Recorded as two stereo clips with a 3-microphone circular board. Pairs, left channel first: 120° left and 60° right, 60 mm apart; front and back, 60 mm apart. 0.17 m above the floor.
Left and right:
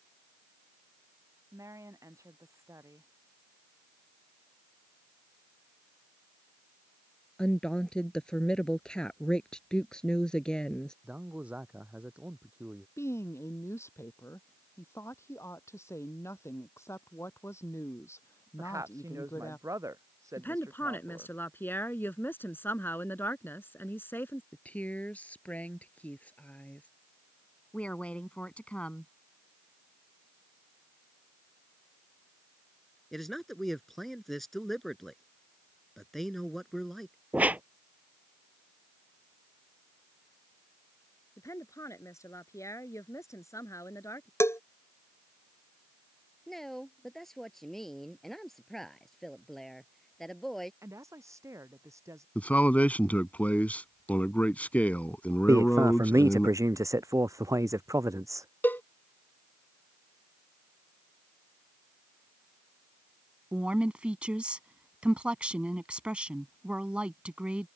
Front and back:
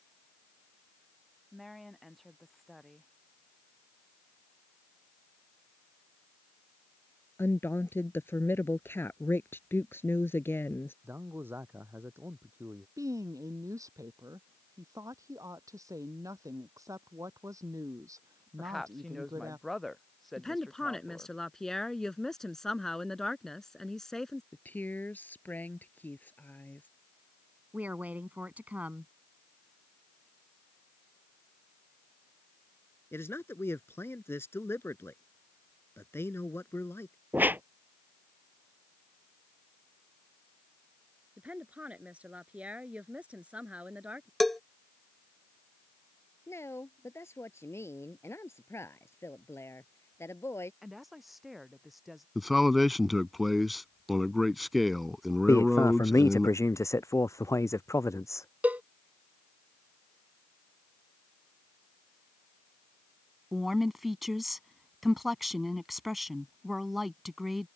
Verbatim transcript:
Marian entered the study. Undaunted, the formidable cat raked Duke's nose again. Dangozaka has its own peculiar... Being a newspaper, he thought he ought to say nothing except what was news. Perhaps he knows my brother, said Depend upon it, Mister LaPierre, you've missed him somehow in the darkness, and he's safe and... The tears sprang to Keith's eyes. We are waiting for it to come. It is not that we have planned this deliberately, but they know what we're like. Depend upon it, Mister LaPierre, you've missed him somehow in the darkness. No, but that's what you mean, and I'm surprised, Philip Blair, that a boy... And as I stared at this desert... Consolidation took place on a great scale in railroads... Be it far from me to in... presume to set forth the ways of Providence. Form and features, complexion and expression were alike to grade...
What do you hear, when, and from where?
1.5 s a woman speaking: 90° right
7.4 s a woman speaking: 45° left
11.0 s a man speaking: 130° right
13.0 s a woman speaking: 160° left
18.6 s a woman speaking: 90° right
20.4 s a woman speaking: 80° left
24.5 s a woman speaking: 55° left
27.7 s a woman speaking: 160° left
33.1 s a man speaking: 35° left
37.3 s a whoosh: 125° right
41.4 s a woman speaking: 115° left
44.4 s a bell: 85° left
46.5 s a woman speaking: 35° left
50.8 s a woman speaking: 90° right
52.4 s a man speaking: 95° left
55.5 s a man speaking: 35° right
58.6 s a cowbell: 140° left
63.5 s a woman speaking: 100° right